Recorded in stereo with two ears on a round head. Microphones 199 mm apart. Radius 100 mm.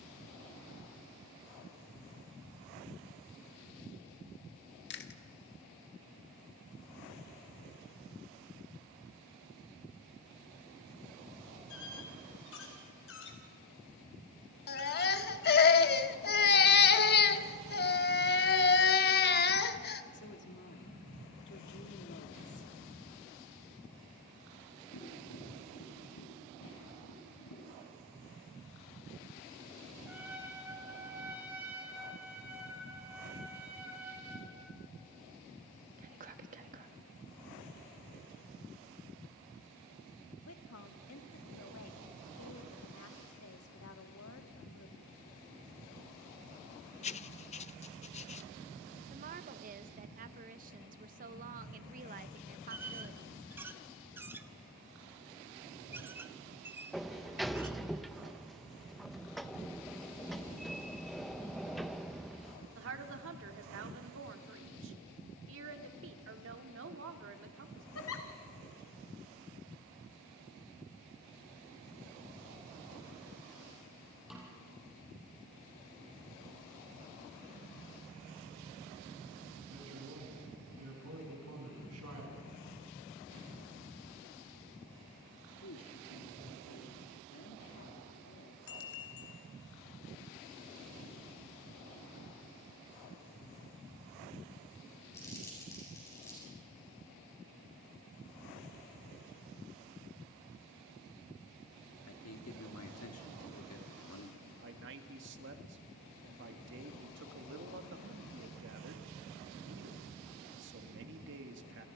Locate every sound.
4.9 s chewing: 55° left (ahead or behind), 1.5 m
11.7 s a squeak: 55° left (ahead or behind), 3.5 m
14.7 s a baby crying: 50° left (ahead or behind), 1.1 m
20.1 s a woman speaking: 55° left (ahead or behind), 2.5 m
24.9 s tapping: 85° left, 5.5 m
30.1 s a trumpet: 10° right (ahead or behind), 5.5 m
36.0 s whispering: 40° right (ahead or behind), 1.1 m
40.5 s a woman speaking: 70° left (ahead or behind), 1.8 m
47.0 s writing: 30° left (ahead or behind), 0.6 m
49.1 s a woman speaking: 40° right (ahead or behind), 0.8 m
52.7 s a squeak: 10° right (ahead or behind), 1.2 m
56.9 s a sliding door: centre (ahead or behind), 1.0 m
62.8 s a woman speaking: 60° right (ahead or behind), 1.9 m
68.0 s a giggle: 70° left (ahead or behind), 2 m
74.3 s a snare drum: 5° right (ahead or behind), 6.5 m
79.7 s a man speaking: 70° right (ahead or behind), 7.5 m
85.6 s a woman speaking: 70° left (ahead or behind), 2.5 m
88.7 s a bicycle bell: 70° left (ahead or behind), 3.5 m
95.1 s crumpling: 15° left (ahead or behind), 8 m
102.1 s a man speaking: 75° left (ahead or behind), 2 m
104.4 s a man speaking: 55° right (ahead or behind), 1.9 m